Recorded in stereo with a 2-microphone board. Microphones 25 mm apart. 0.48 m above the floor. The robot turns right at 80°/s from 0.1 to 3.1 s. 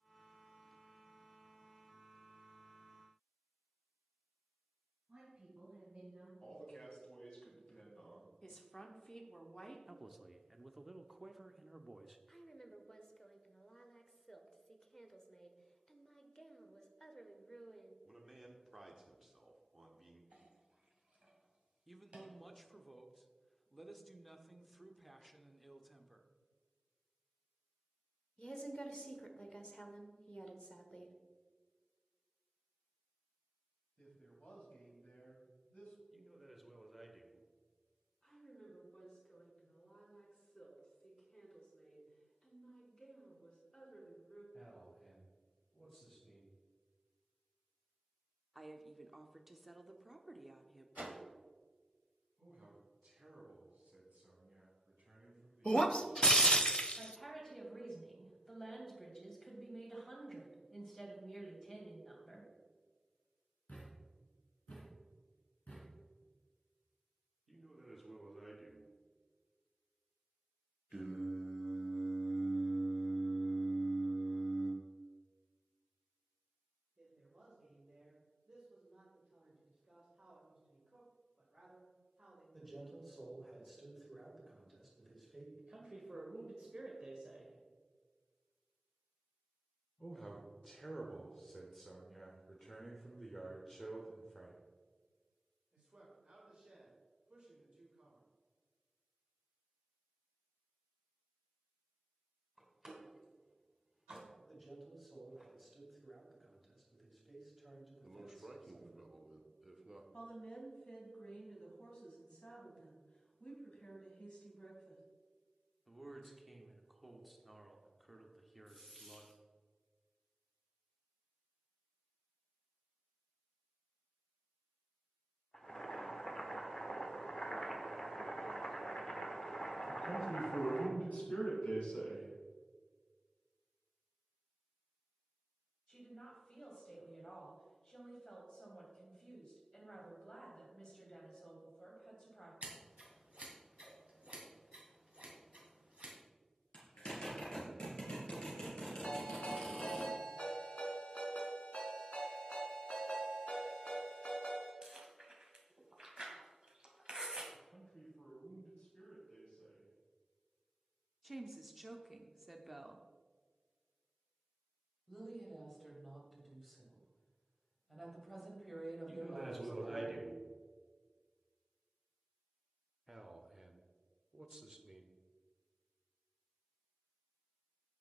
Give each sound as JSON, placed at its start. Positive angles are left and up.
{"t": 5.1, "sound": "a woman speaking", "side_deg": -40, "distance_m": 4.0}
{"t": 6.4, "sound": "a man speaking", "side_deg": 45, "distance_m": 3.5}
{"t": 8.4, "sound": "a woman speaking", "side_deg": 25, "distance_m": 1.3}
{"t": 9.9, "sound": "a man speaking", "side_deg": -10, "distance_m": 0.7}
{"t": 12.3, "sound": "a woman speaking", "side_deg": 25, "distance_m": 1.2}
{"t": 18.1, "sound": "a man speaking", "side_deg": -25, "distance_m": 1.0}
{"t": 20.3, "sound": "a clink", "side_deg": -60, "distance_m": 2.0}
{"t": 21.9, "sound": "a man speaking", "side_deg": 10, "distance_m": 0.8}
{"t": 28.4, "sound": "a woman speaking", "side_deg": 55, "distance_m": 1.2}
{"t": 34.0, "sound": "a man speaking", "side_deg": 70, "distance_m": 2.5}
{"t": 36.1, "sound": "a man speaking", "side_deg": 5, "distance_m": 1.5}
{"t": 38.2, "sound": "a woman speaking", "side_deg": 50, "distance_m": 5.0}
{"t": 44.5, "sound": "a man speaking", "side_deg": 15, "distance_m": 3.0}
{"t": 48.5, "sound": "a woman speaking", "side_deg": -10, "distance_m": 0.8}
{"t": 51.0, "sound": "a whoosh", "side_deg": -75, "distance_m": 1.1}
{"t": 52.4, "sound": "a man speaking", "side_deg": -75, "distance_m": 3.5}
{"t": 55.6, "sound": "breaking glass", "side_deg": 45, "distance_m": 0.6}
{"t": 57.0, "sound": "a woman speaking", "side_deg": 25, "distance_m": 2.5}
{"t": 63.7, "sound": "a thud", "side_deg": 70, "distance_m": 2.5}
{"t": 67.5, "sound": "a man speaking", "side_deg": -10, "distance_m": 1.4}
{"t": 70.9, "sound": "singing", "side_deg": -50, "distance_m": 3.0}
{"t": 77.0, "sound": "a man speaking", "side_deg": -55, "distance_m": 2.5}
{"t": 82.5, "sound": "a man speaking", "side_deg": -15, "distance_m": 2.5}
{"t": 85.6, "sound": "a man speaking", "side_deg": -50, "distance_m": 1.5}
{"t": 90.0, "sound": "a man speaking", "side_deg": 25, "distance_m": 1.2}
{"t": 95.7, "sound": "a man speaking", "side_deg": -45, "distance_m": 2.0}
{"t": 102.6, "sound": "a door slam", "side_deg": -30, "distance_m": 3.0}
{"t": 104.5, "sound": "a man speaking", "side_deg": -10, "distance_m": 2.5}
{"t": 108.0, "sound": "a man speaking", "side_deg": -30, "distance_m": 1.2}
{"t": 110.1, "sound": "a woman speaking", "side_deg": 60, "distance_m": 3.0}
{"t": 115.9, "sound": "a man speaking", "side_deg": 0, "distance_m": 1.3}
{"t": 118.7, "sound": "a dropped coin", "side_deg": 25, "distance_m": 3.0}
{"t": 125.5, "sound": "boiling", "side_deg": 40, "distance_m": 1.5}
{"t": 129.9, "sound": "a man speaking", "side_deg": 65, "distance_m": 4.5}
{"t": 135.9, "sound": "a woman speaking", "side_deg": 40, "distance_m": 3.0}
{"t": 142.6, "sound": "scissors", "side_deg": -65, "distance_m": 2.5}
{"t": 146.7, "sound": "a zipper", "side_deg": 55, "distance_m": 4.0}
{"t": 149.0, "sound": "a ringtone", "side_deg": 65, "distance_m": 2.5}
{"t": 154.8, "sound": "chewing", "side_deg": -40, "distance_m": 1.8}
{"t": 157.5, "sound": "a man speaking", "side_deg": 50, "distance_m": 3.5}
{"t": 161.2, "sound": "a woman speaking", "side_deg": -10, "distance_m": 0.7}
{"t": 165.1, "sound": "a woman speaking", "side_deg": 10, "distance_m": 3.0}
{"t": 169.1, "sound": "a man speaking", "side_deg": -15, "distance_m": 2.5}
{"t": 173.1, "sound": "a man speaking", "side_deg": -35, "distance_m": 1.1}